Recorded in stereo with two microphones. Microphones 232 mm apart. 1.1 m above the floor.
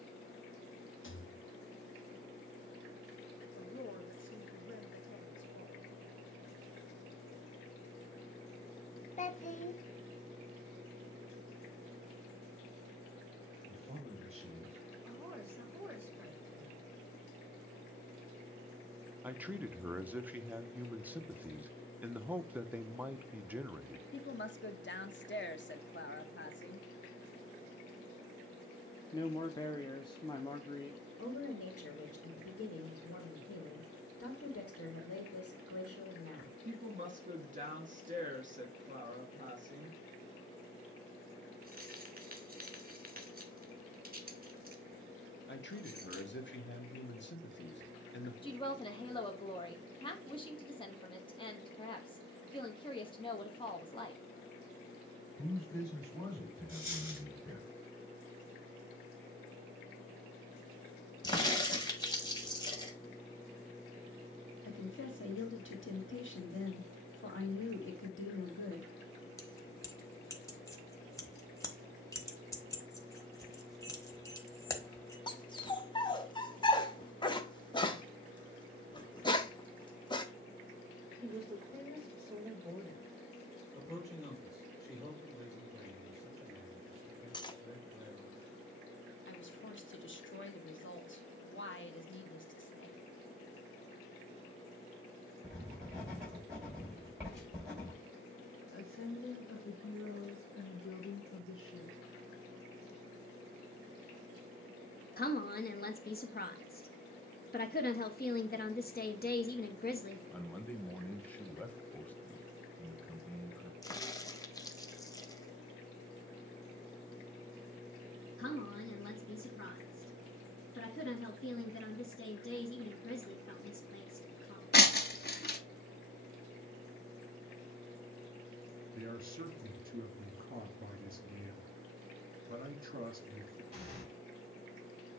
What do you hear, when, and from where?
1.0 s a rattle: 60° left (ahead or behind), 0.7 m
3.5 s a woman speaking: 55° left (ahead or behind), 1.2 m
9.2 s a child speaking: 35° left (ahead or behind), 0.6 m
13.7 s a man speaking: 30° right (ahead or behind), 1.2 m
15.1 s a woman speaking: 10° right (ahead or behind), 2.5 m
19.2 s a man speaking: 5° right (ahead or behind), 0.6 m
24.1 s a woman speaking: 50° left (ahead or behind), 0.8 m
29.1 s a man speaking: 20° left (ahead or behind), 0.6 m
31.2 s a woman speaking: 80° left, 1.8 m
36.6 s a woman speaking: 35° right (ahead or behind), 2.5 m
41.6 s keys jangling: 40° right (ahead or behind), 1.3 m
45.5 s a man speaking: 50° left (ahead or behind), 1.3 m
48.4 s a woman speaking: 20° left (ahead or behind), 1.0 m
55.4 s a man speaking: 5° left (ahead or behind), 3 m
56.7 s a dropped coin: 10° right (ahead or behind), 6 m
61.2 s a crack: 15° left (ahead or behind), 1.4 m
64.7 s a woman speaking: 60° left (ahead or behind), 1.9 m
69.4 s keys jangling: 15° left (ahead or behind), 1.2 m
75.3 s a dog barking: 20° left (ahead or behind), 0.7 m
81.2 s a woman speaking: 30° right (ahead or behind), 5.5 m
83.7 s a man speaking: 5° right (ahead or behind), 3.5 m
87.3 s cutlery clinking: 20° left (ahead or behind), 0.6 m
89.3 s a woman speaking: 55° left (ahead or behind), 1.1 m
95.4 s writing: 15° right (ahead or behind), 5.5 m
98.7 s a woman speaking: 60° left (ahead or behind), 1.2 m
105.2 s a woman speaking: 40° left (ahead or behind), 1.0 m
110.3 s a man speaking: 5° left (ahead or behind), 1.0 m
113.8 s a crack: 15° left (ahead or behind), 0.6 m
118.4 s a woman speaking: 65° left (ahead or behind), 1.5 m
124.7 s breaking glass: 45° left (ahead or behind), 0.7 m
128.9 s a man speaking: 40° right (ahead or behind), 1.8 m
133.7 s tearing paper: 25° right (ahead or behind), 4.5 m